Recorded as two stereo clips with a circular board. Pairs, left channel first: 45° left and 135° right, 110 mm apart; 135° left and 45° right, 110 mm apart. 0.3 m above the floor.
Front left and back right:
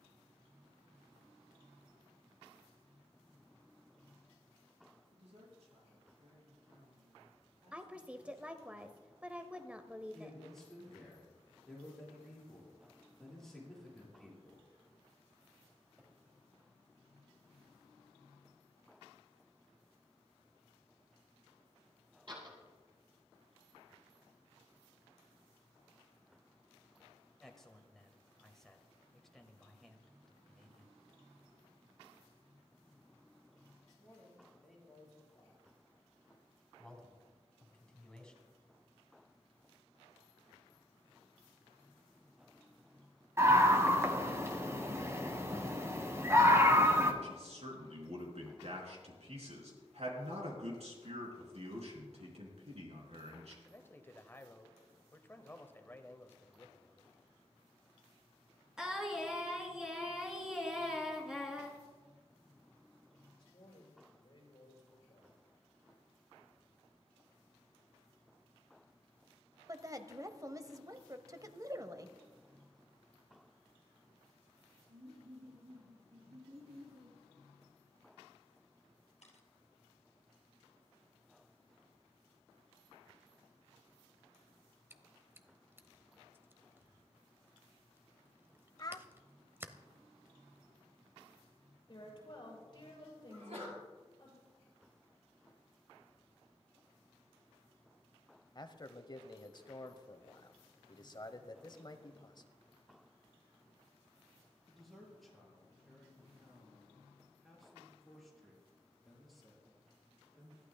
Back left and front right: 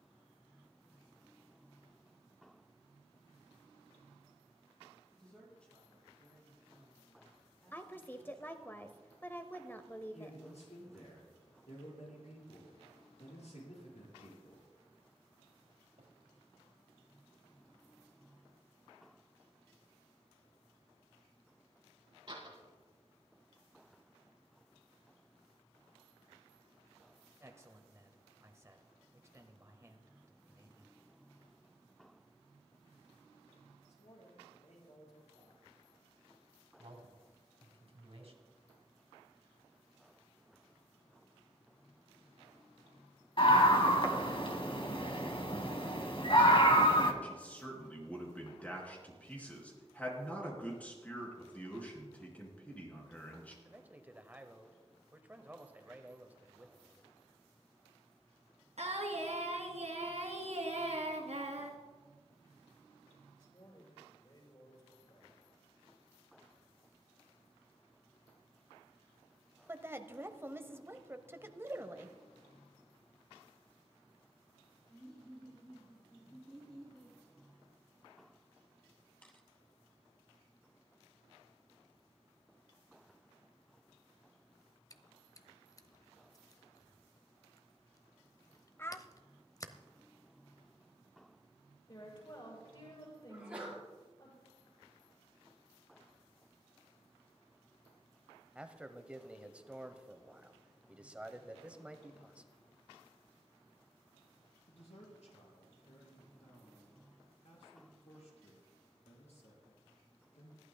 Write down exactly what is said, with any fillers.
I perceived it likewise, but I would not believe it. There were better people, and insignificant people. Excellent, Ned, I said, extending my hand to the Canadian. Well, continuation. Certainly would have been dashed to pieces had not a good spirit of the ocean taken pity on her and... Eventually to the high road, which runs almost at right angles to the width. Oh yeah, yeah, yeah. But that dreadful Missus Winthrop took it literally. There are twelve dear little things here. After McGivney had stormed for a while, he decided that this might be possible. The dessert child carried the pound, passed the first drink, then the second, then the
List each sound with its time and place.
5.1 s a man speaking: 145° right, 7 m
7.7 s a woman speaking: 165° left, 0.9 m
10.1 s a man speaking: 130° left, 7.5 m
16.0 s a cupboard door: 60° right, 4.5 m
22.3 s a door slam: 90° right, 6.5 m
27.4 s a man speaking: 35° right, 1.5 m
33.9 s a man speaking: 135° left, 7.5 m
36.8 s a man speaking: 35° right, 3 m
43.4 s a scream: 165° left, 2.5 m
47.2 s a man speaking: 150° right, 4.5 m
53.6 s a man speaking: 5° left, 1.3 m
58.8 s singing: 50° right, 2.5 m
63.4 s a man speaking: 90° left, 6.5 m
69.7 s a woman speaking: 100° right, 1.1 m
74.9 s laughter: 135° right, 6.5 m
79.2 s a camera shutter: 60° left, 2.5 m
84.9 s chewing: 170° left, 0.9 m
88.8 s a child speaking: 75° left, 0.7 m
91.9 s a woman speaking: 90° left, 7.5 m
93.3 s a sneeze: 125° right, 6 m
98.5 s a man speaking: 30° left, 1.2 m
104.7 s a man speaking: 135° left, 6 m